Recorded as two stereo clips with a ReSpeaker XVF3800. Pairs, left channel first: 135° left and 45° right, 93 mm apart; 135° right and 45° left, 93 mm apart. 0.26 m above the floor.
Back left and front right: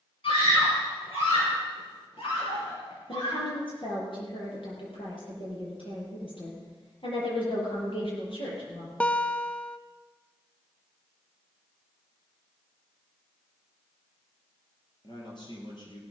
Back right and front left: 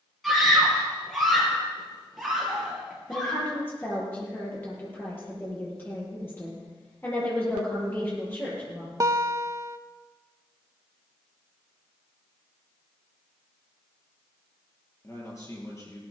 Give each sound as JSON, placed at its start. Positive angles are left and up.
{"t": 0.2, "sound": "a scream", "azimuth_deg": 135, "distance_m": 7.0}
{"t": 3.1, "sound": "a woman speaking", "azimuth_deg": 155, "distance_m": 6.5}
{"t": 9.0, "sound": "a guitar", "azimuth_deg": 65, "distance_m": 0.5}
{"t": 15.0, "sound": "a man speaking", "azimuth_deg": 170, "distance_m": 5.0}